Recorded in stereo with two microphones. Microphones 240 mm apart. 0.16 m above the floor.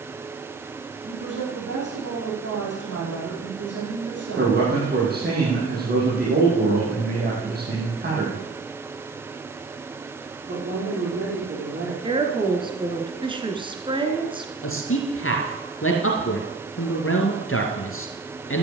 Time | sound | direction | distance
1.0 | a woman speaking | 75° right (ahead or behind) | 7.5 m
4.4 | a man speaking | 40° right (ahead or behind) | 6 m
10.5 | a woman speaking | 50° right (ahead or behind) | 4.5 m
12.0 | a woman speaking | 20° right (ahead or behind) | 2 m
14.6 | a man speaking | 60° left (ahead or behind) | 2.5 m